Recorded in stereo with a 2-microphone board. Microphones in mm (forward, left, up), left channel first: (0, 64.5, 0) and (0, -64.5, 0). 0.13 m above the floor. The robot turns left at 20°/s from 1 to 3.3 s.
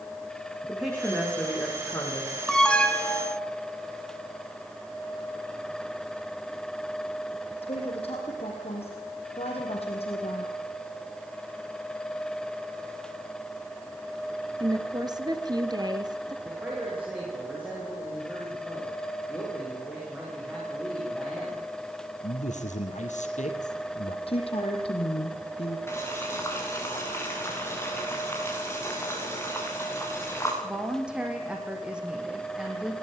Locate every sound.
0.7 s a woman speaking: 5° right (ahead or behind), 8.5 m; by 2.4 s 25° left (ahead or behind), 8.5 m
2.5 s an alarm: 5° left (ahead or behind), 1.8 m; by 3.4 s 15° left (ahead or behind), 1.8 m
7.6 s a woman speaking: 50° left (ahead or behind), 5.5 m
14.6 s a woman speaking: 30° right (ahead or behind), 2.5 m
16.4 s a man speaking: 10° right (ahead or behind), 9.5 m
22.2 s a man speaking: 65° left (ahead or behind), 3.5 m
24.3 s a woman speaking: 50° left (ahead or behind), 4.5 m
25.9 s boiling: 20° left (ahead or behind), 8 m
30.6 s a woman speaking: 5° right (ahead or behind), 6 m